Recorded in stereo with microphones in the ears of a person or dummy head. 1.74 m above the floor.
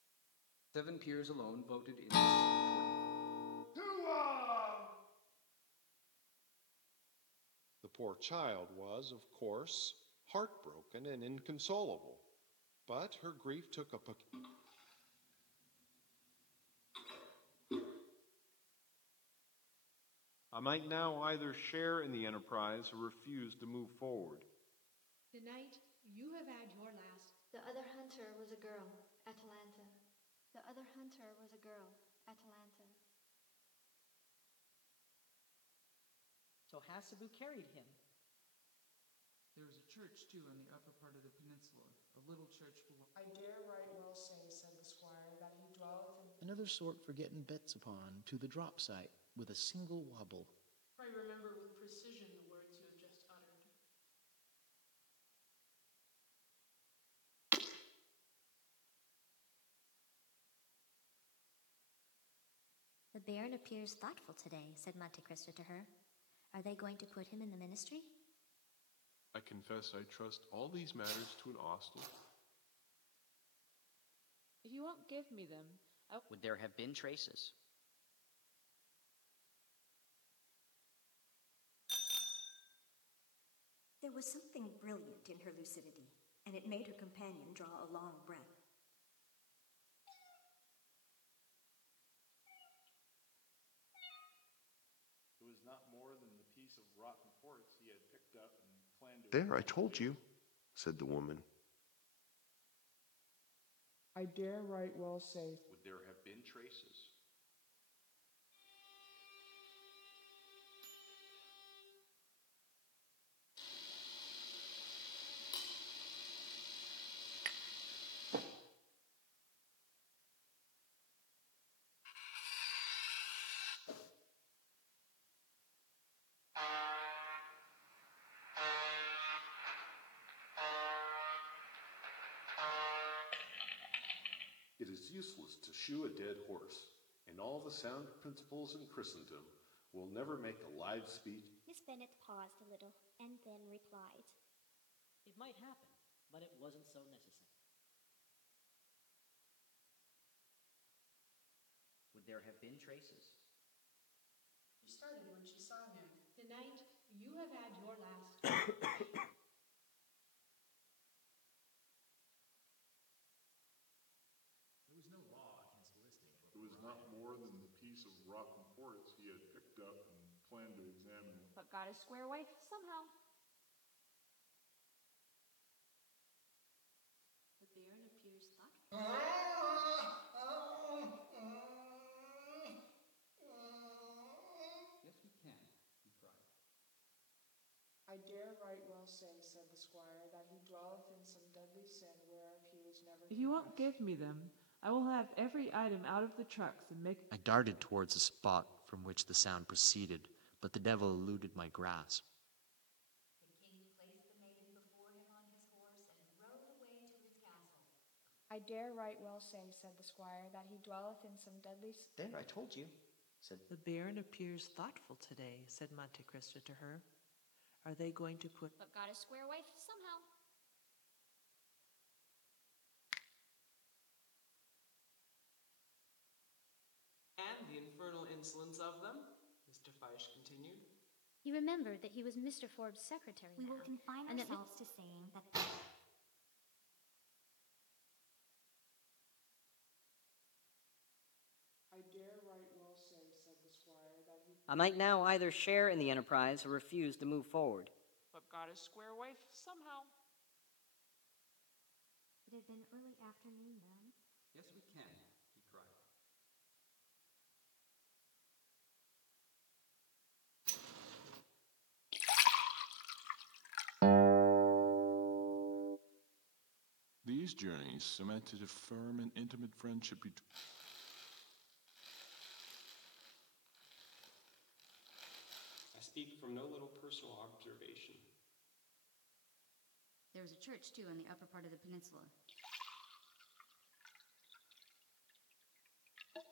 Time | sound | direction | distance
0.7 | a man speaking | 75° left (ahead or behind) | 2.5 m
2.1 | a guitar | 50° left (ahead or behind) | 2 m
3.8 | a shout | 20° left (ahead or behind) | 5 m
7.8 | a man speaking | 35° right (ahead or behind) | 1.0 m
14.3 | a toilet flushing | 5° left (ahead or behind) | 5.5 m
20.5 | a man speaking | 15° left (ahead or behind) | 1.2 m
25.3 | a woman speaking | 45° right (ahead or behind) | 3.5 m
27.5 | a woman speaking | 5° right (ahead or behind) | 5.5 m
30.5 | a woman speaking | centre (ahead or behind) | 3 m
36.7 | a man speaking | 30° left (ahead or behind) | 2 m
39.6 | a woman speaking | 80° right | 1.7 m
43.1 | a woman speaking | 85° left | 8.5 m
46.4 | a man speaking | 50° right (ahead or behind) | 0.9 m
51.0 | a woman speaking | 80° left | 8.5 m
57.5 | breaking glass | 10° right (ahead or behind) | 1.8 m
63.1 | a woman speaking | 55° left (ahead or behind) | 1.6 m
69.3 | a man speaking | 55° left (ahead or behind) | 1.3 m
71.0 | tearing paper | 45° right (ahead or behind) | 8.5 m
74.6 | a woman speaking | 25° right (ahead or behind) | 1.2 m
76.3 | a man speaking | 65° left (ahead or behind) | 0.8 m
81.9 | a bicycle bell | centre (ahead or behind) | 4.5 m
84.0 | a woman speaking | 50° left (ahead or behind) | 3 m
90.1 | a cat meowing | 35° left (ahead or behind) | 3.5 m
95.4 | a man speaking | 15° left (ahead or behind) | 4 m
99.3 | a man speaking | 50° left (ahead or behind) | 0.7 m
104.2 | a woman speaking | 15° left (ahead or behind) | 1.6 m
105.7 | a man speaking | 10° left (ahead or behind) | 3.5 m
108.5 | a violin | 45° left (ahead or behind) | 8 m
110.8 | a microwave | 25° right (ahead or behind) | 2.5 m
113.6 | a camera shutter | 25° left (ahead or behind) | 8 m
117.5 | tapping | 40° right (ahead or behind) | 1.3 m
122.0 | cutlery clinking | 50° left (ahead or behind) | 1.3 m
123.9 | a whoosh | 75° left (ahead or behind) | 1.6 m
126.5 | a buzzer | 20° right (ahead or behind) | 9.5 m
133.3 | typing on a keyboard | 10° left (ahead or behind) | 3.5 m
134.8 | a man speaking | 20° left (ahead or behind) | 3 m
141.7 | a woman speaking | 35° right (ahead or behind) | 1.6 m
145.3 | a man speaking | 40° left (ahead or behind) | 2 m
152.1 | a man speaking | 50° left (ahead or behind) | 1.8 m
154.8 | a woman speaking | 75° left (ahead or behind) | 8.5 m
156.4 | a woman speaking | 35° right (ahead or behind) | 8 m
158.4 | a cough | 50° left (ahead or behind) | 0.6 m
164.9 | a man speaking | 65° right (ahead or behind) | 5 m
166.5 | a man speaking | 25° right (ahead or behind) | 3.5 m
171.6 | a woman speaking | 15° right (ahead or behind) | 0.7 m
177.6 | a woman speaking | 70° right (ahead or behind) | 4.5 m
178.9 | crying | 45° right (ahead or behind) | 7.5 m
185.0 | a man speaking | 50° left (ahead or behind) | 3.5 m
188.1 | a woman speaking | 15° right (ahead or behind) | 4.5 m
193.3 | a woman speaking | 70° right (ahead or behind) | 0.7 m
197.3 | a man speaking | 80° right | 0.6 m
203.4 | a woman speaking | 80° left | 9.5 m
208.5 | a woman speaking | 10° left (ahead or behind) | 2.5 m
212.2 | a man speaking | 20° left (ahead or behind) | 2.5 m
213.7 | a woman speaking | 50° left (ahead or behind) | 1.1 m
218.8 | a woman speaking | 50° right (ahead or behind) | 1.4 m
223.1 | a finger snap | 55° left (ahead or behind) | 0.5 m
227.4 | a woman speaking | 70° left (ahead or behind) | 5 m
231.4 | a woman speaking | 45° left (ahead or behind) | 0.6 m
233.6 | a woman speaking | 65° right (ahead or behind) | 2.0 m
235.5 | knocking | 20° right (ahead or behind) | 3.5 m
241.9 | a woman speaking | centre (ahead or behind) | 4 m
244.7 | a man speaking | 40° left (ahead or behind) | 0.7 m
248.3 | a woman speaking | 5° left (ahead or behind) | 1.5 m
252.5 | a woman speaking | 70° right (ahead or behind) | 1.3 m
254.5 | a man speaking | 60° right (ahead or behind) | 5 m
260.7 | a sliding door | 75° right (ahead or behind) | 1.2 m
262.1 | a splash | 50° left (ahead or behind) | 1.3 m
264.0 | a guitar | 45° right (ahead or behind) | 0.6 m
267.2 | a man speaking | 65° right (ahead or behind) | 0.6 m
270.5 | crumpling | centre (ahead or behind) | 9 m
275.9 | a man speaking | 35° left (ahead or behind) | 4.5 m
280.3 | a woman speaking | 60° right (ahead or behind) | 1.0 m
282.5 | a splash | 5° left (ahead or behind) | 2 m